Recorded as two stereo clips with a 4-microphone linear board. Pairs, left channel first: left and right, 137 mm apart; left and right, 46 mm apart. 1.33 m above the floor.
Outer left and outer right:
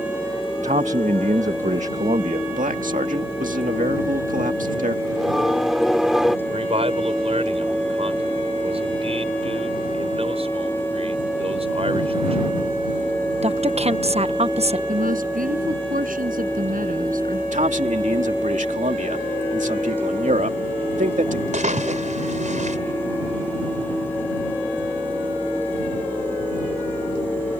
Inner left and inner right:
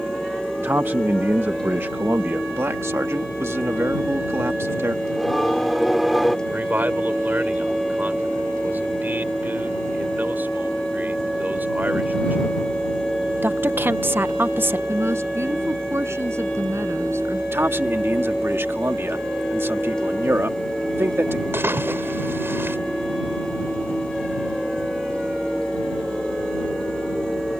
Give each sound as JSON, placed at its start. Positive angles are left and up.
{"t": 0.6, "sound": "a man speaking", "side_deg": -60}
{"t": 2.5, "sound": "a man speaking", "side_deg": -75}
{"t": 5.0, "sound": "singing", "side_deg": 0}
{"t": 6.5, "sound": "a man speaking", "side_deg": -45}
{"t": 13.4, "sound": "a woman speaking", "side_deg": -50}
{"t": 14.9, "sound": "a woman speaking", "side_deg": -85}
{"t": 17.5, "sound": "a man speaking", "side_deg": -65}
{"t": 21.5, "sound": "a splash", "side_deg": -60}